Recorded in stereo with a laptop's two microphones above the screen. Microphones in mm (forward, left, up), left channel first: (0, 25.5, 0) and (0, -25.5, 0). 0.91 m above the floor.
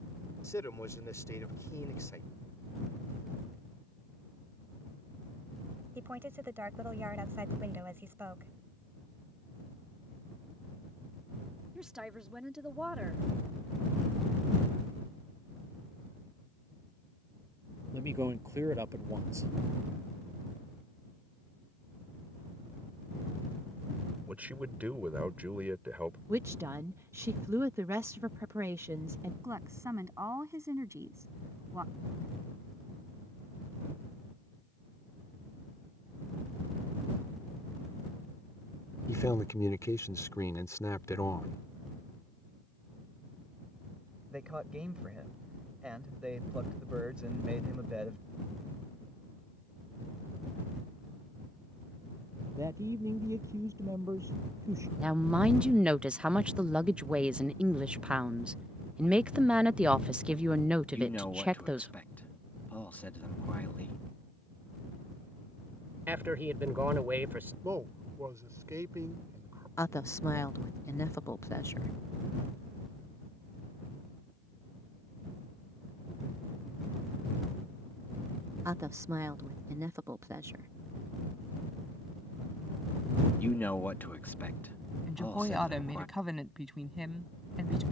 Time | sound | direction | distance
0.4 | a man speaking | 75° left (ahead or behind) | ?
6.0 | a woman speaking | 45° right (ahead or behind) | ?
11.8 | a woman speaking | 10° right (ahead or behind) | ?
17.9 | a man speaking | 70° right (ahead or behind) | ?
24.3 | a man speaking | 30° right (ahead or behind) | ?
26.3 | a woman speaking | 60° right (ahead or behind) | ?
29.4 | a woman speaking | 70° right (ahead or behind) | ?
39.1 | a man speaking | 80° left | ?
44.3 | a man speaking | 20° right (ahead or behind) | ?
52.5 | a man speaking | 85° right | ?
55.0 | a woman speaking | 20° right (ahead or behind) | ?
60.9 | a man speaking | 35° left (ahead or behind) | ?
66.1 | a man speaking | 40° right (ahead or behind) | ?
67.6 | a man speaking | 80° right | ?
69.8 | a woman speaking | 65° left (ahead or behind) | ?
78.7 | a woman speaking | 65° right (ahead or behind) | ?
83.4 | a man speaking | 40° left (ahead or behind) | ?
85.1 | a woman speaking | 5° right (ahead or behind) | ?